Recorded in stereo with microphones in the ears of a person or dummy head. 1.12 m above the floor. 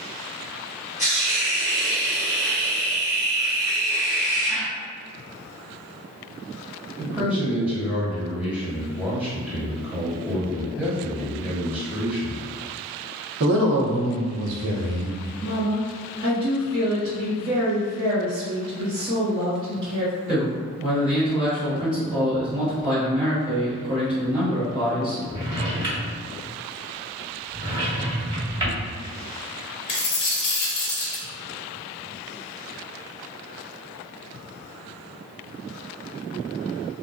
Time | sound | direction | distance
1.0 | a hiss | 10° right (ahead or behind) | 0.5 m
7.0 | a man speaking | 5° right (ahead or behind) | 1.3 m
13.4 | a woman speaking | 65° right (ahead or behind) | 0.7 m
15.4 | a woman speaking | 25° right (ahead or behind) | 1.0 m
20.3 | a man speaking | 20° right (ahead or behind) | 1.5 m
25.3 | a drawer | 30° right (ahead or behind) | 1.8 m
29.9 | a dropped coin | 30° left (ahead or behind) | 1.3 m